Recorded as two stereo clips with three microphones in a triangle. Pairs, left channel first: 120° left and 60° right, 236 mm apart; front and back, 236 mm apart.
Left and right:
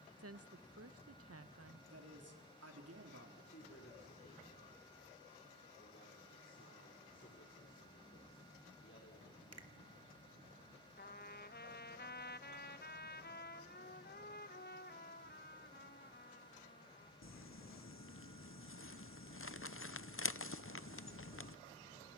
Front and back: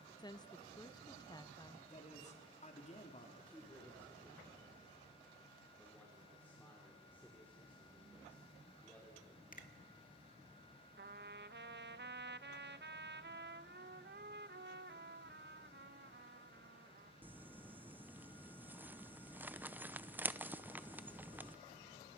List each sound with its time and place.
0.2 s a woman speaking: 75° right, 0.9 m
1.9 s a man speaking: 60° right, 4 m
3.4 s a man speaking: 80° left, 4.5 m
9.5 s a finger snap: 55° right, 1.9 m
11.0 s a trumpet: 155° left, 0.6 m
17.2 s crumpling: 100° left, 0.6 m